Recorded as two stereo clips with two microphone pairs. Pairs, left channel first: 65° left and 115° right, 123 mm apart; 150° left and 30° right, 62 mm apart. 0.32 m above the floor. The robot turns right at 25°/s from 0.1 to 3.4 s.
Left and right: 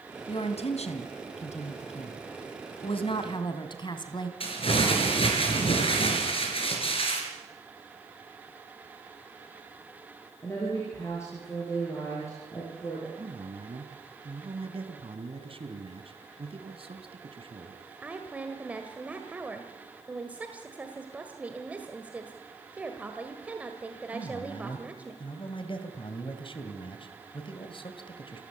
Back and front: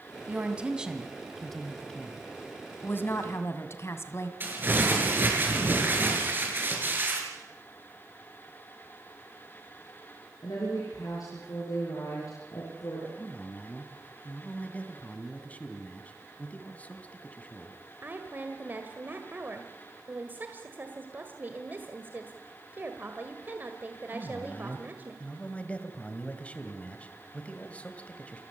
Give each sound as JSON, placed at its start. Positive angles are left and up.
{"t": 0.3, "sound": "a woman speaking", "azimuth_deg": 35, "distance_m": 2.0}
{"t": 4.4, "sound": "crumpling", "azimuth_deg": 25, "distance_m": 5.5}
{"t": 10.4, "sound": "a woman speaking", "azimuth_deg": 135, "distance_m": 7.0}
{"t": 13.2, "sound": "a man speaking", "azimuth_deg": -145, "distance_m": 2.5}
{"t": 18.0, "sound": "a woman speaking", "azimuth_deg": -50, "distance_m": 1.6}
{"t": 24.1, "sound": "a man speaking", "azimuth_deg": 90, "distance_m": 2.0}